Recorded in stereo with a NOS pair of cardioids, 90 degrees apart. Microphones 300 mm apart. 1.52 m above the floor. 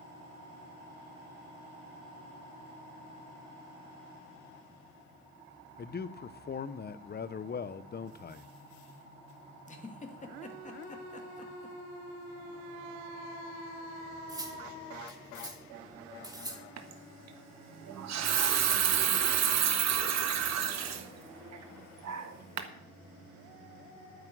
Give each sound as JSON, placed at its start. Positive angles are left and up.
{"t": 5.8, "sound": "a man speaking", "azimuth_deg": 35, "distance_m": 0.8}
{"t": 9.7, "sound": "a giggle", "azimuth_deg": 25, "distance_m": 2.0}
{"t": 14.3, "sound": "cutlery clinking", "azimuth_deg": -15, "distance_m": 2.5}
{"t": 16.8, "sound": "a running tap", "azimuth_deg": -65, "distance_m": 1.5}